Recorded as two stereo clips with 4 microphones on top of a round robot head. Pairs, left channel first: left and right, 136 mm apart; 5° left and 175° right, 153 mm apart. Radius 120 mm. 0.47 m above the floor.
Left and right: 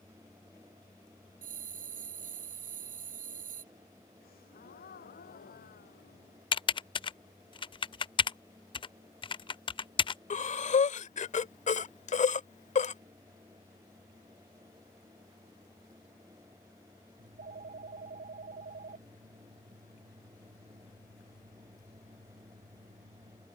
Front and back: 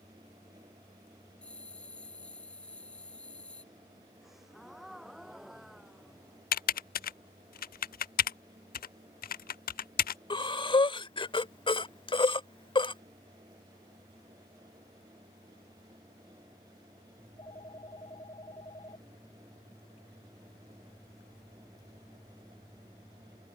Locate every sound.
1.4 s a bell: 80° right
4.2 s a gasp: 95° left
6.5 s typing on a keyboard: 35° left
10.3 s breathing: 60° left
17.2 s a phone ringing: 70° right